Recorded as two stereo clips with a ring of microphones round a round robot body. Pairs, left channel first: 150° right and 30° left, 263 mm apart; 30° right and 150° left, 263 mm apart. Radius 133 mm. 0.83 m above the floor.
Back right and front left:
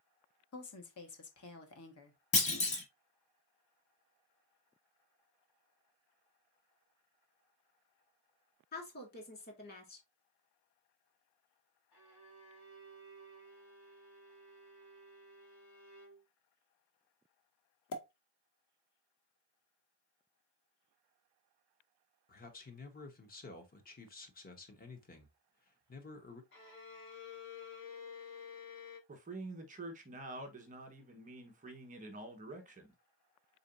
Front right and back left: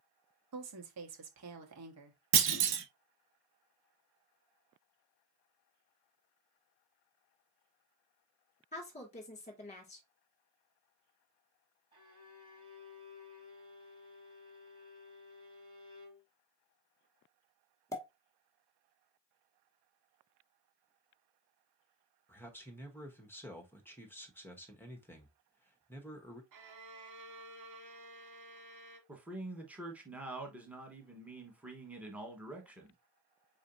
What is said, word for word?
Coulson's face was pale with anger. Household business, said the match. Perhaps he never of himself achieved success in anything. Never... For freeing the church now does not even mean freeing it in all directions.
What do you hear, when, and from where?
0.5 s a woman speaking: 175° left, 1.3 m
2.3 s a clunk: 155° left, 0.8 m
8.7 s a woman speaking: 95° right, 2 m
11.9 s a violin: 140° right, 3.5 m
17.9 s a pop: 110° right, 1.0 m
22.3 s a man speaking: 110° right, 1.1 m
26.5 s a violin: 165° left, 1.4 m
29.1 s a man speaking: 70° left, 1.1 m